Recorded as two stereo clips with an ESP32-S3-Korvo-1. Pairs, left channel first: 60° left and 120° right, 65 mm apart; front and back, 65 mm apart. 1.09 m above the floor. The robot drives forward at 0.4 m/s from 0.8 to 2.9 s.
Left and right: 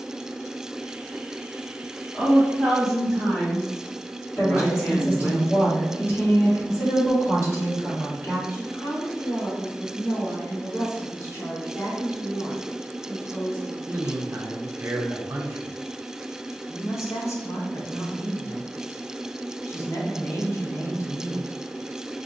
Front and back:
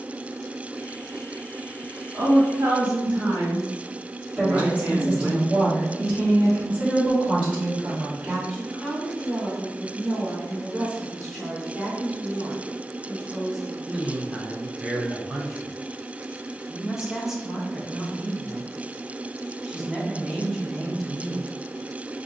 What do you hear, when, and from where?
2.1 s a woman speaking: 150° left, 1.6 m; by 5.4 s 155° left, 1.9 m
4.4 s a woman speaking: 110° left, 1.9 m
8.5 s a woman speaking: 95° left, 1.6 m
13.9 s a man speaking: 105° right, 0.6 m
16.7 s a woman speaking: 95° left, 1.2 m